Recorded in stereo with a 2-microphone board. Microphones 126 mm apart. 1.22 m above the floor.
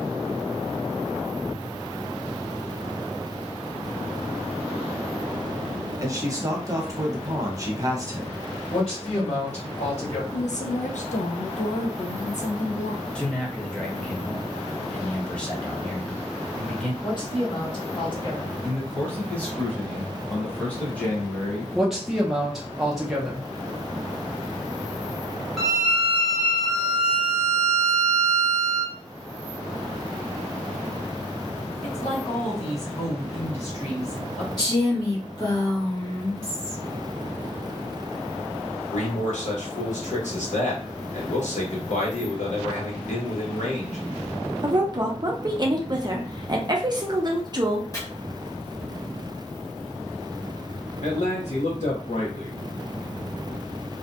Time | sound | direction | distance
6.0 | a man speaking | 25° right (ahead or behind) | 0.8 m
8.7 | a man speaking | 65° left (ahead or behind) | 1.6 m
10.3 | a woman speaking | 80° left | 0.5 m
13.2 | a man speaking | 10° left (ahead or behind) | 0.8 m
17.0 | a man speaking | 40° left (ahead or behind) | 1.3 m
18.6 | a man speaking | 10° left (ahead or behind) | 0.9 m
21.8 | a man speaking | 5° right (ahead or behind) | 0.6 m
25.6 | a violin | centre (ahead or behind) | 0.8 m
31.8 | a woman speaking | 60° left (ahead or behind) | 1.4 m
34.6 | a woman speaking | 45° left (ahead or behind) | 1.7 m
38.9 | a man speaking | 85° left | 1.3 m
44.6 | a woman speaking | 35° right (ahead or behind) | 0.6 m
47.9 | chopping | 30° left (ahead or behind) | 1.1 m
51.0 | a man speaking | 80° left | 0.7 m